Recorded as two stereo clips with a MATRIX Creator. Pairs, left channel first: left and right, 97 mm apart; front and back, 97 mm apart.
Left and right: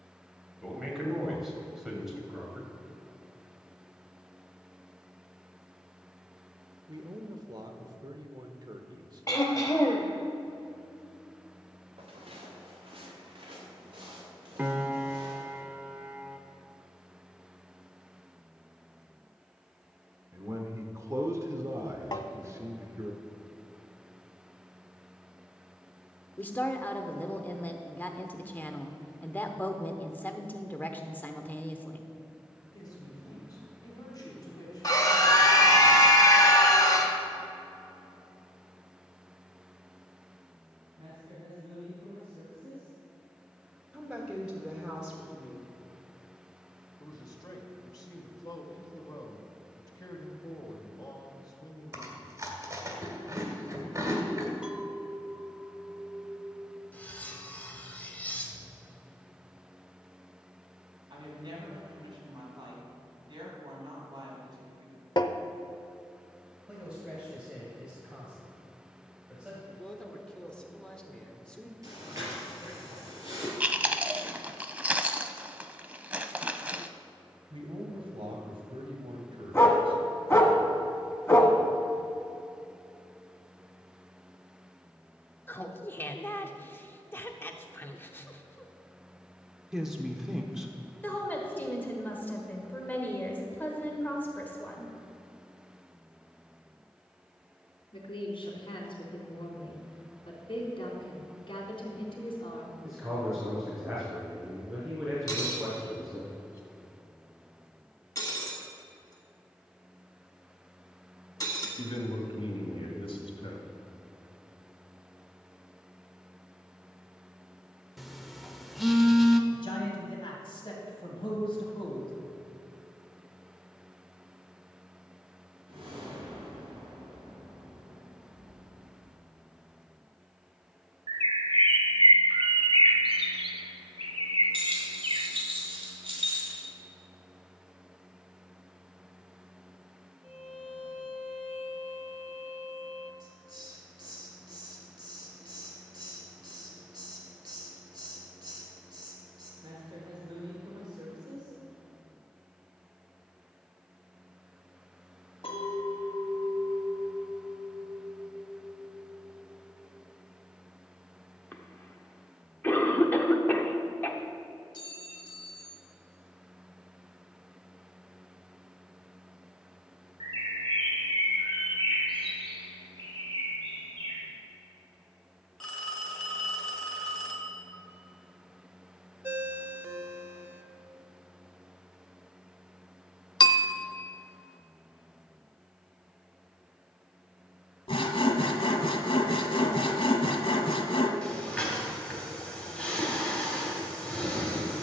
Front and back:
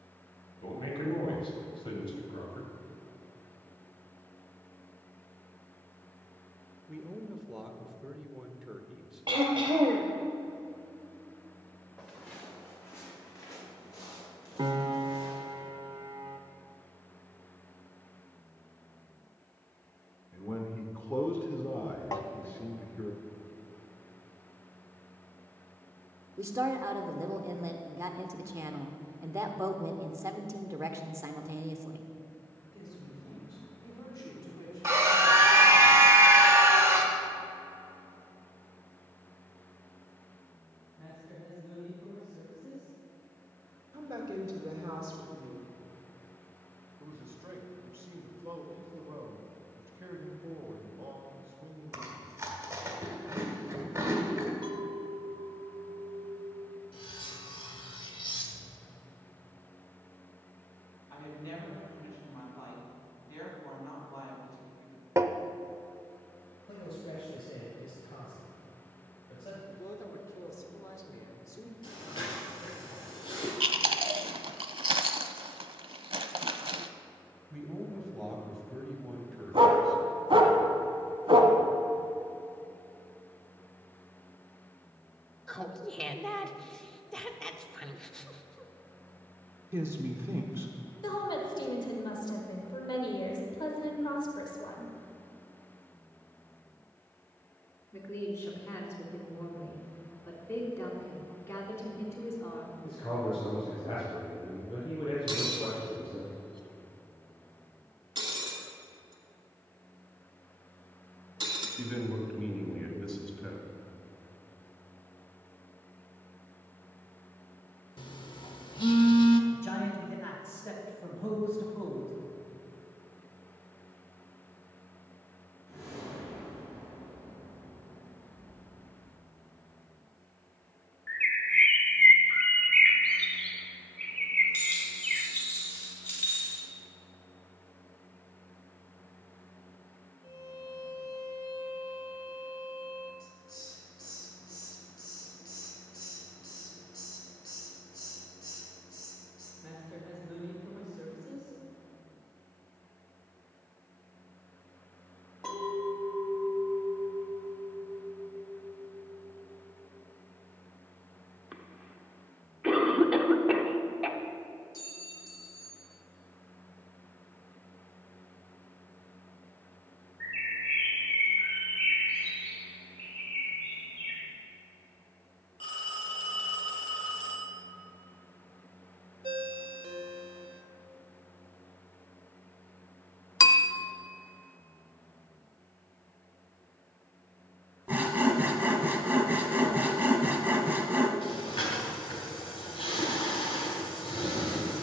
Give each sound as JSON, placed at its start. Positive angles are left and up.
{"t": 0.6, "sound": "a man speaking", "azimuth_deg": -5, "distance_m": 3.0}
{"t": 6.9, "sound": "a man speaking", "azimuth_deg": -100, "distance_m": 1.1}
{"t": 9.3, "sound": "throat clearing", "azimuth_deg": 145, "distance_m": 2.5}
{"t": 12.0, "sound": "footsteps", "azimuth_deg": -80, "distance_m": 3.0}
{"t": 14.6, "sound": "a piano", "azimuth_deg": -155, "distance_m": 0.6}
{"t": 20.3, "sound": "a man speaking", "azimuth_deg": -55, "distance_m": 1.0}
{"t": 22.1, "sound": "tapping", "azimuth_deg": 50, "distance_m": 0.7}
{"t": 26.4, "sound": "a woman speaking", "azimuth_deg": 150, "distance_m": 0.9}
{"t": 32.7, "sound": "a woman speaking", "azimuth_deg": 45, "distance_m": 3.0}
{"t": 34.8, "sound": "a scream", "azimuth_deg": 130, "distance_m": 1.7}
{"t": 41.0, "sound": "a man speaking", "azimuth_deg": -75, "distance_m": 3.0}
{"t": 43.9, "sound": "a woman speaking", "azimuth_deg": -160, "distance_m": 1.4}
{"t": 47.0, "sound": "a man speaking", "azimuth_deg": 125, "distance_m": 1.7}
{"t": 51.9, "sound": "chewing", "azimuth_deg": -130, "distance_m": 1.9}
{"t": 54.6, "sound": "a clink", "azimuth_deg": -165, "distance_m": 0.6}
{"t": 56.9, "sound": "cutlery clinking", "azimuth_deg": 20, "distance_m": 1.3}
{"t": 61.1, "sound": "a woman speaking", "azimuth_deg": -50, "distance_m": 4.0}
{"t": 65.2, "sound": "tapping", "azimuth_deg": 125, "distance_m": 0.6}
{"t": 66.7, "sound": "a man speaking", "azimuth_deg": -10, "distance_m": 2.0}
{"t": 69.7, "sound": "a man speaking", "azimuth_deg": 15, "distance_m": 1.4}
{"t": 71.8, "sound": "breathing", "azimuth_deg": -35, "distance_m": 4.0}
{"t": 73.6, "sound": "chewing", "azimuth_deg": -165, "distance_m": 0.6}
{"t": 77.5, "sound": "a man speaking", "azimuth_deg": -90, "distance_m": 2.5}
{"t": 79.5, "sound": "a dog barking", "azimuth_deg": 155, "distance_m": 1.6}
{"t": 85.5, "sound": "laughter", "azimuth_deg": 75, "distance_m": 0.8}
{"t": 89.7, "sound": "a woman speaking", "azimuth_deg": -170, "distance_m": 0.9}
{"t": 91.0, "sound": "a woman speaking", "azimuth_deg": 25, "distance_m": 1.5}
{"t": 97.9, "sound": "a woman speaking", "azimuth_deg": 65, "distance_m": 3.5}
{"t": 102.8, "sound": "a man speaking", "azimuth_deg": -30, "distance_m": 3.5}
{"t": 105.3, "sound": "cutlery clinking", "azimuth_deg": 145, "distance_m": 2.0}
{"t": 111.8, "sound": "a man speaking", "azimuth_deg": 85, "distance_m": 2.5}
{"t": 118.0, "sound": "a phone buzzing", "azimuth_deg": 0, "distance_m": 0.8}
{"t": 119.5, "sound": "a man speaking", "azimuth_deg": 65, "distance_m": 3.0}
{"t": 125.7, "sound": "a whoosh", "azimuth_deg": -60, "distance_m": 4.0}
{"t": 131.1, "sound": "a bird", "azimuth_deg": -75, "distance_m": 0.7}
{"t": 134.5, "sound": "keys jangling", "azimuth_deg": -65, "distance_m": 3.5}
{"t": 140.2, "sound": "a violin", "azimuth_deg": -20, "distance_m": 2.0}
{"t": 143.2, "sound": "a hiss", "azimuth_deg": -45, "distance_m": 2.5}
{"t": 149.6, "sound": "a man speaking", "azimuth_deg": -100, "distance_m": 1.9}
{"t": 155.4, "sound": "a clink", "azimuth_deg": 85, "distance_m": 2.5}
{"t": 161.5, "sound": "a cough", "azimuth_deg": 110, "distance_m": 1.0}
{"t": 164.7, "sound": "a clink", "azimuth_deg": 55, "distance_m": 2.5}
{"t": 170.2, "sound": "a bird", "azimuth_deg": -65, "distance_m": 3.5}
{"t": 175.6, "sound": "a phone ringing", "azimuth_deg": 5, "distance_m": 2.5}
{"t": 179.2, "sound": "a ringtone", "azimuth_deg": -155, "distance_m": 0.7}
{"t": 183.4, "sound": "a bell", "azimuth_deg": 55, "distance_m": 0.7}
{"t": 187.9, "sound": "sawing", "azimuth_deg": 110, "distance_m": 1.1}
{"t": 191.2, "sound": "breathing", "azimuth_deg": 10, "distance_m": 3.5}